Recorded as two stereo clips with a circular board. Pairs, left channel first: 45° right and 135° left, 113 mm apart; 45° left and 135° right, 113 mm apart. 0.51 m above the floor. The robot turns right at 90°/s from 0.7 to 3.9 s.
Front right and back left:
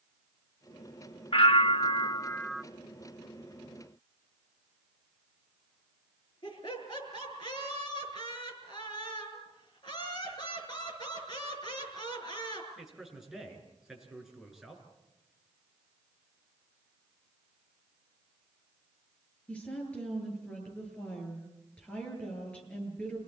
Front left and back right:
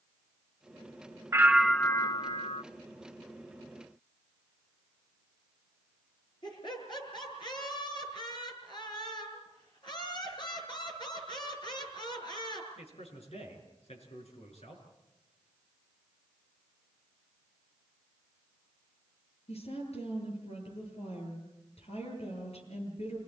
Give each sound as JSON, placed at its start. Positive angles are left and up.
{"t": 1.3, "sound": "a bell", "azimuth_deg": -75, "distance_m": 0.6}
{"t": 6.4, "sound": "laughter", "azimuth_deg": 0, "distance_m": 7.5}
{"t": 12.8, "sound": "a man speaking", "azimuth_deg": 50, "distance_m": 6.0}
{"t": 19.5, "sound": "a woman speaking", "azimuth_deg": 35, "distance_m": 9.5}